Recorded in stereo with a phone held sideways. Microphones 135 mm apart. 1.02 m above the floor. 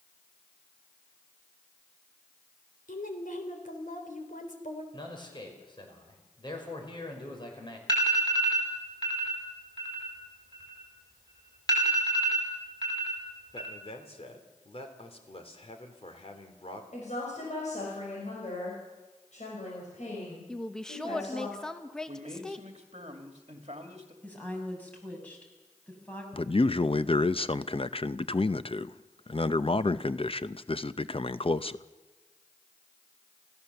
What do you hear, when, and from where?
2.9 s a woman speaking: 85° left, 3.5 m
4.9 s a man speaking: 35° left (ahead or behind), 5 m
7.9 s an alarm: 30° left (ahead or behind), 4.5 m
13.5 s a man speaking: 45° left (ahead or behind), 3 m
16.9 s a woman speaking: 60° left (ahead or behind), 5.5 m
20.5 s a woman speaking: 5° left (ahead or behind), 0.9 m
22.1 s a man speaking: 45° right (ahead or behind), 2.5 m
24.2 s a woman speaking: 10° left (ahead or behind), 5.5 m
26.3 s a man speaking: 45° left (ahead or behind), 0.6 m